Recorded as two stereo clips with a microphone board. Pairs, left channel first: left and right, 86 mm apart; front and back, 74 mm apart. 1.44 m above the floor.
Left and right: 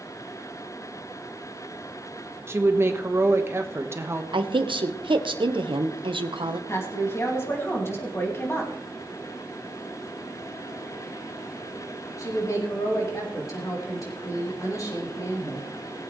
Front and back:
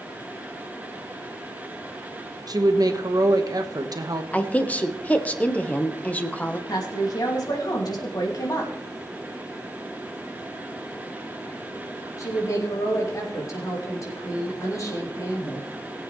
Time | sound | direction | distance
2.5 | a woman speaking | 150° right | 1.2 m
4.3 | a woman speaking | 70° right | 1.2 m
6.7 | a woman speaking | 30° left | 2.5 m
12.2 | a woman speaking | 40° left | 4 m